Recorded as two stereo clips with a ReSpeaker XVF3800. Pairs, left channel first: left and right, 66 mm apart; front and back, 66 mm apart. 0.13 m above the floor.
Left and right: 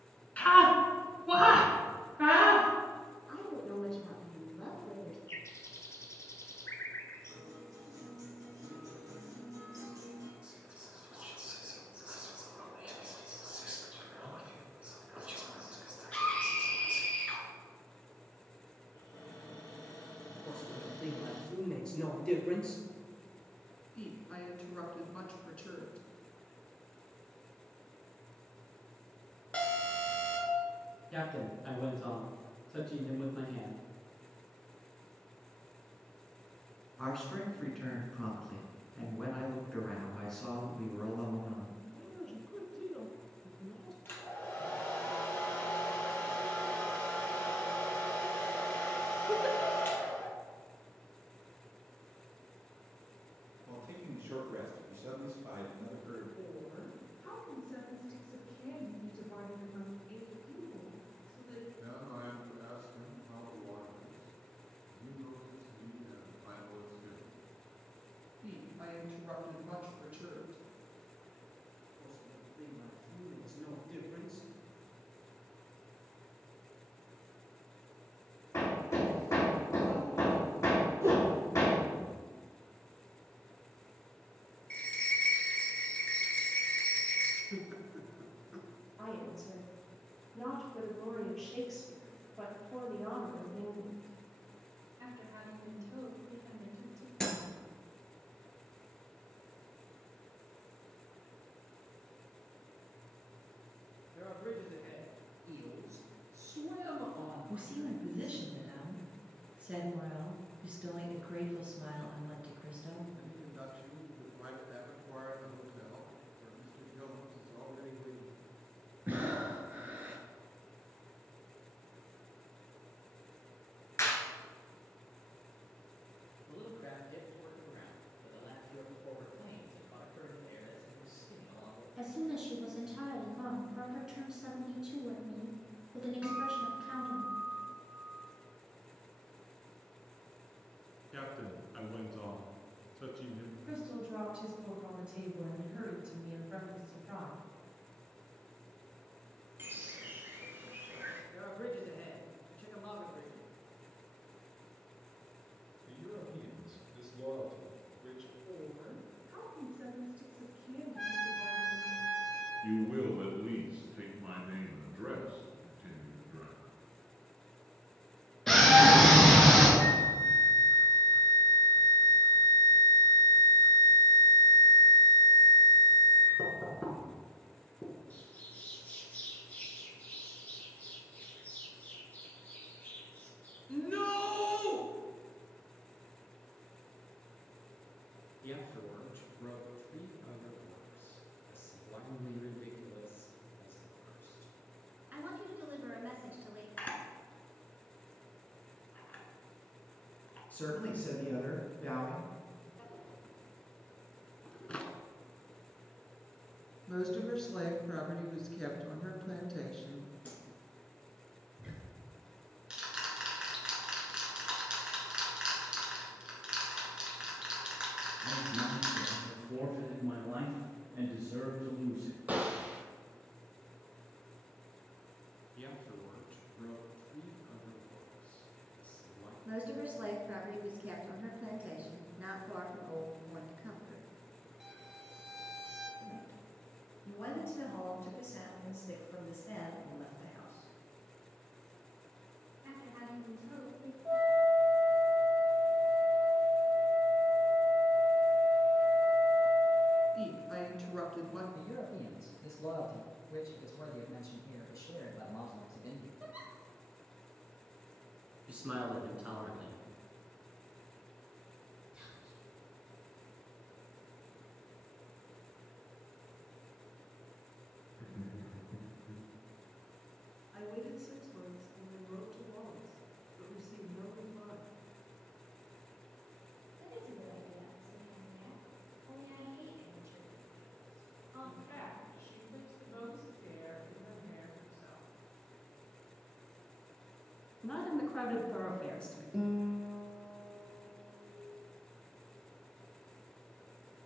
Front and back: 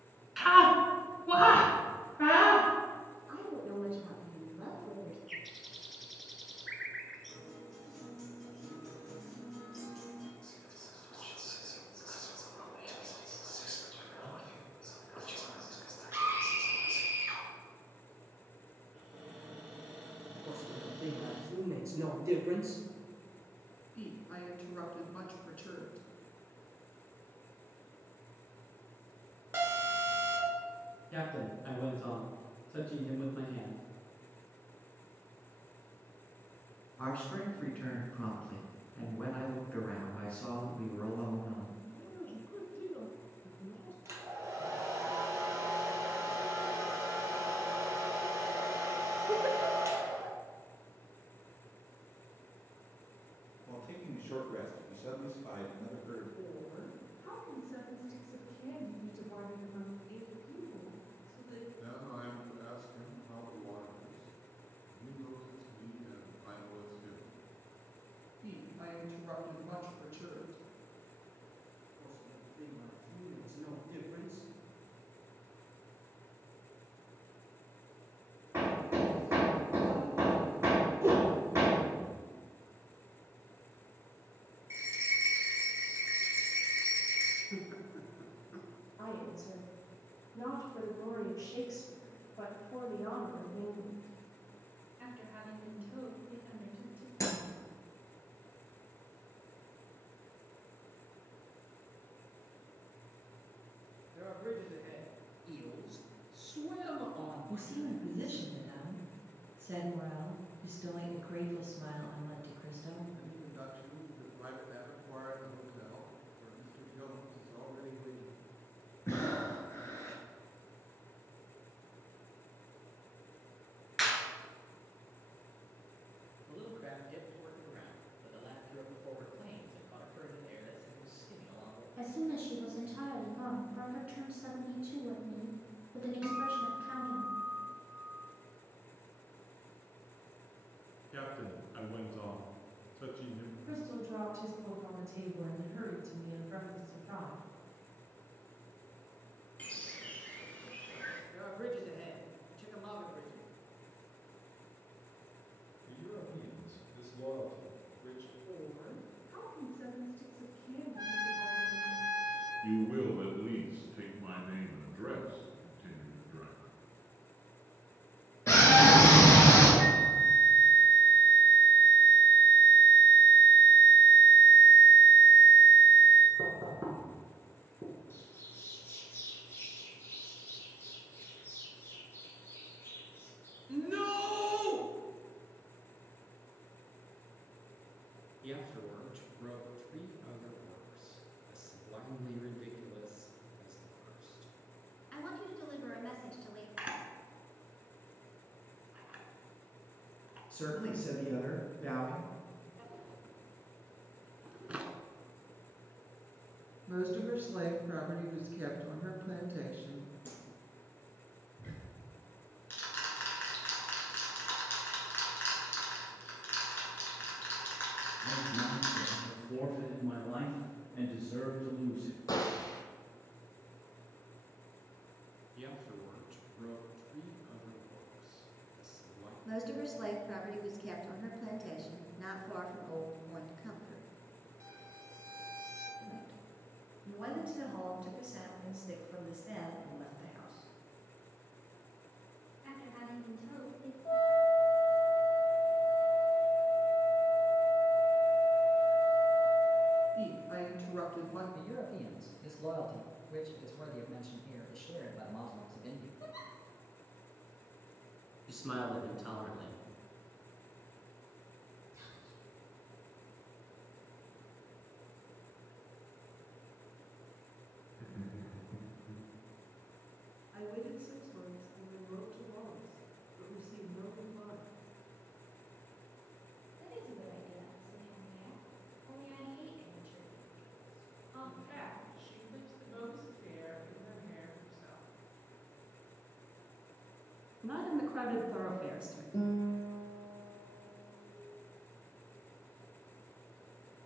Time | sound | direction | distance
0.4 | a scream | 100° left | 1.1 m
3.3 | a woman speaking | 160° left | 1.2 m
5.3 | a bird | 90° left | 0.7 m
7.3 | a guitar | 85° right | 2.5 m
10.4 | whispering | 50° right | 1.1 m
16.1 | a scream | 155° left | 1.5 m
18.9 | a cupboard door | 105° left | 2.0 m
20.4 | a man speaking | 165° left | 2 m
23.9 | a woman speaking | 40° left | 1.4 m
29.5 | an alarm | 150° left | 1.2 m
31.1 | a man speaking | 20° left | 1.6 m
37.0 | a man speaking | 20° left | 1.6 m
41.8 | a man speaking | 15° left | 1.3 m
44.0 | a hair dryer | 145° left | 1.4 m
49.3 | a giggle | 170° right | 0.9 m
53.7 | a man speaking | 50° right | 2.5 m
56.4 | a woman speaking | 20° left | 2 m
61.8 | a man speaking | 85° right | 1.5 m
68.4 | a woman speaking | 140° right | 1.5 m
72.0 | a man speaking | 170° left | 1.8 m
78.5 | hammering | 130° left | 2.5 m
81.0 | a whoosh | 130° right | 1.1 m
84.7 | a bell | 155° left | 0.9 m
87.5 | laughter | 10° right | 1.3 m
89.0 | a woman speaking | 5° left | 2.5 m
95.0 | a woman speaking | 115° right | 2.5 m
97.2 | breaking glass | 10° left | 1.4 m
104.1 | a man speaking | 140° left | 1.6 m
105.5 | a woman speaking | 90° right | 1.6 m
107.5 | a woman speaking | 145° right | 1.5 m
113.1 | a man speaking | 145° right | 1.5 m
119.1 | breathing | 35° right | 1.2 m
124.0 | a clap | 90° left | 1.3 m
126.5 | a man speaking | 110° left | 2.5 m
132.0 | a woman speaking | 160° right | 1.3 m
136.2 | a guitar | 125° right | 0.9 m
141.1 | a man speaking | 15° left | 1.1 m
143.6 | a woman speaking | 160° right | 2 m
149.6 | a bird | 55° right | 0.8 m
151.3 | a man speaking | 75° left | 1.3 m
155.9 | a man speaking | 10° right | 2.0 m
158.4 | a woman speaking | 35° right | 1.8 m
160.9 | a trumpet | 175° left | 1.2 m
162.6 | a man speaking | 140° right | 1.3 m
168.5 | a scream | 10° left | 1.7 m
169.8 | a flute | 55° left | 1.9 m
176.4 | knocking | 175° left | 1.4 m
178.1 | a bird | 35° left | 1.0 m
183.7 | a shout | 130° left | 1.1 m
188.4 | a man speaking | 115° left | 1.4 m
195.1 | a woman speaking | 55° right | 1.2 m
196.8 | a camera shutter | 130° left | 0.9 m
200.5 | a man speaking | 50° left | 1.9 m
202.8 | a drawer | 140° left | 0.6 m
206.9 | a woman speaking | 165° left | 1.2 m
210.2 | a whoosh | 40° left | 1.8 m
211.6 | ticking | 20° right | 2.0 m
218.2 | a man speaking | 55° right | 1.6 m
222.3 | a gunshot | 20° right | 0.7 m
225.6 | a man speaking | 120° left | 1.3 m
229.4 | a woman speaking | 90° right | 1.1 m
234.6 | a violin | 165° right | 0.8 m
236.0 | a woman speaking | 115° left | 2 m
242.6 | a woman speaking | 100° right | 3 m
244.1 | a flute | 15° right | 3 m
250.2 | a woman speaking | 10° left | 1.4 m
251.5 | a man speaking | 85° left | 2 m
256.2 | a giggle | 25° right | 1.1 m
258.5 | a man speaking | 100° right | 1.5 m
261.9 | whispering | 160° right | 2 m
267.9 | laughter | 55° left | 1.5 m
270.5 | a woman speaking | 165° right | 1.5 m
276.8 | a woman speaking | 120° right | 2.5 m
281.4 | a woman speaking | 95° left | 2.5 m
287.6 | a woman speaking | 135° left | 1.1 m
289.3 | a guitar | 10° right | 1.4 m